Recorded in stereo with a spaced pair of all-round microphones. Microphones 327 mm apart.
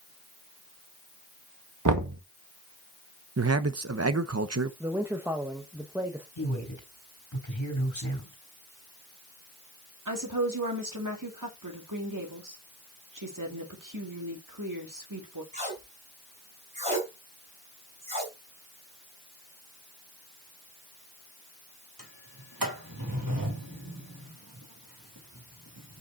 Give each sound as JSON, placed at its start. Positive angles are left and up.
{"t": 1.9, "sound": "knocking", "side_deg": -65, "distance_m": 1.0}
{"t": 3.4, "sound": "a man speaking", "side_deg": -45, "distance_m": 0.6}
{"t": 4.8, "sound": "a man speaking", "side_deg": -5, "distance_m": 0.9}
{"t": 6.4, "sound": "a man speaking", "side_deg": 60, "distance_m": 3.0}
{"t": 10.1, "sound": "a woman speaking", "side_deg": -70, "distance_m": 2.5}
{"t": 15.5, "sound": "tape being pulled", "side_deg": -20, "distance_m": 3.5}
{"t": 22.0, "sound": "a sliding door", "side_deg": -80, "distance_m": 3.0}